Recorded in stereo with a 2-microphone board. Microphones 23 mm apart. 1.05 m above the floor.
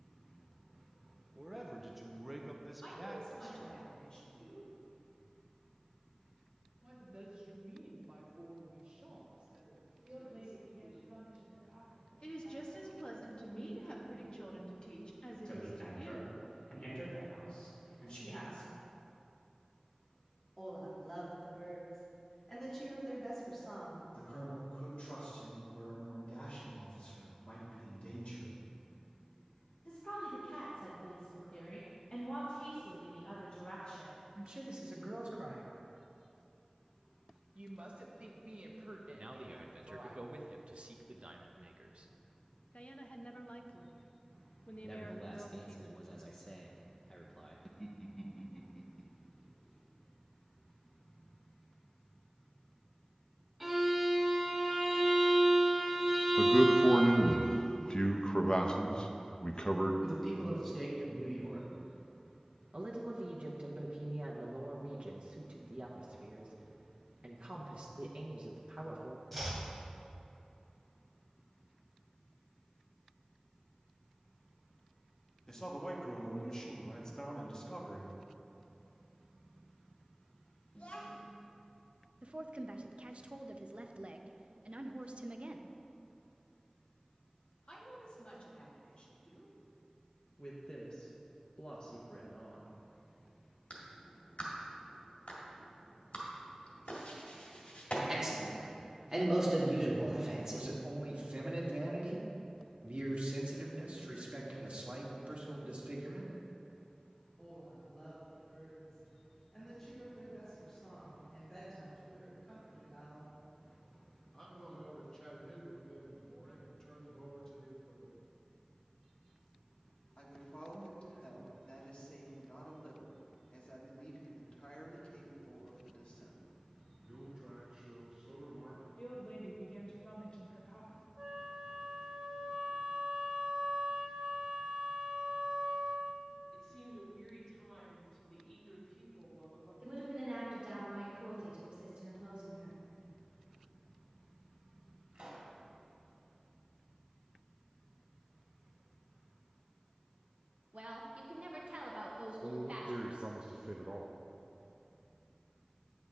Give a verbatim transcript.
Wherever did you rig up this cactus tree? What does you mean by old Michon? It is just as pleasant to me to have pretty children to teach as it so is to you. And entered the house, and she asked, Olaf loved the birds, and the tune of their vesper song. The colonel could trust him where a more dashing officer might be in danger. "It's probably the cat," said Louise McCleary, and walked hastily in the other direction. "I'm sure this is a girl's cry." "You mustn't think me impertinent." Now the young inventor could go with him to seek the diamond makers. Diana had never liked work. When the Nevertheless, the incident was as I say, I replied. A good forenoon, few crevasses. We covered the people of the state of New York. A little of Egypt and Bohemia and the lower regions suited the upper spheres, encompassed the aims of the powerful. I saw the white girl in the machine writes down and discovery. The fourth combatant catched hold of his left leg and unhorsed him again. I noticed much of ammunition do. With this, Blossy ran on. Excellent, and most unusual, I fancy. Was it only feminine vanity? Mere sensitiveness respecting a slight personal disfigurement? Olaf loved the birds, and the tune of their vesper song, and bedtime to her a comforting ballad. I'm going over to Chattanooga with them in the morning and turn them over to the authorities. I would follow him to hell, that is saying not a little, as I believe him entirely capable of the descent. Mule track shows so remarkable. The old lady began to rummage in her pocket. It seemed a weary time to the eager people while the mother... It would have been an act of downright cruelty to persist in opposing her. Well, you can never tell about those old fashions. Only no theories promise to fit at all.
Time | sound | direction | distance
1.4 | a man speaking | 5° right (ahead or behind) | 0.8 m
2.8 | a woman speaking | 40° left (ahead or behind) | 2.5 m
6.8 | a woman speaking | 55° right (ahead or behind) | 2 m
10.0 | a woman speaking | 25° right (ahead or behind) | 3.5 m
12.2 | a woman speaking | 45° left (ahead or behind) | 1.5 m
15.4 | a man speaking | 45° left (ahead or behind) | 3 m
20.6 | a woman speaking | 15° left (ahead or behind) | 2.5 m
24.1 | a man speaking | 60° left (ahead or behind) | 2.5 m
29.9 | a woman speaking | 60° left (ahead or behind) | 1.5 m
34.4 | a man speaking | 60° right (ahead or behind) | 1.7 m
37.5 | a woman speaking | 65° right (ahead or behind) | 1.2 m
39.1 | a man speaking | 55° right (ahead or behind) | 0.6 m
42.7 | a woman speaking | 70° left (ahead or behind) | 0.6 m
44.8 | a man speaking | 30° left (ahead or behind) | 0.6 m
47.6 | laughter | 20° left (ahead or behind) | 1.3 m
53.6 | a violin | 10° right (ahead or behind) | 1.5 m
56.4 | a man speaking | 40° left (ahead or behind) | 0.7 m
60.0 | a man speaking | 15° left (ahead or behind) | 3 m
62.7 | a woman speaking | 60° right (ahead or behind) | 1.1 m
69.3 | chopping | centre (ahead or behind) | 1.8 m
75.5 | a man speaking | 30° left (ahead or behind) | 1.3 m
80.8 | a child speaking | 75° left (ahead or behind) | 0.8 m
82.2 | a woman speaking | 60° right (ahead or behind) | 0.6 m
87.7 | a woman speaking | 50° left (ahead or behind) | 1.9 m
90.4 | a woman speaking | 50° left (ahead or behind) | 0.9 m
93.7 | a clap | 70° left (ahead or behind) | 1.9 m
97.9 | a man speaking | 25° right (ahead or behind) | 2 m
100.5 | a man speaking | 70° right (ahead or behind) | 1.7 m
107.4 | a woman speaking | 20° left (ahead or behind) | 3 m
114.3 | a man speaking | 30° left (ahead or behind) | 1.9 m
120.2 | a woman speaking | 60° left (ahead or behind) | 1.6 m
127.0 | a man speaking | 25° right (ahead or behind) | 2.0 m
129.0 | a woman speaking | 50° left (ahead or behind) | 1.3 m
131.2 | a flute | 20° right (ahead or behind) | 0.8 m
136.5 | a woman speaking | 25° left (ahead or behind) | 3 m
139.8 | a woman speaking | 50° right (ahead or behind) | 2.5 m
145.1 | a pop | 50° right (ahead or behind) | 1.8 m
150.7 | a woman speaking | 65° right (ahead or behind) | 1.0 m
152.4 | a man speaking | 45° right (ahead or behind) | 0.6 m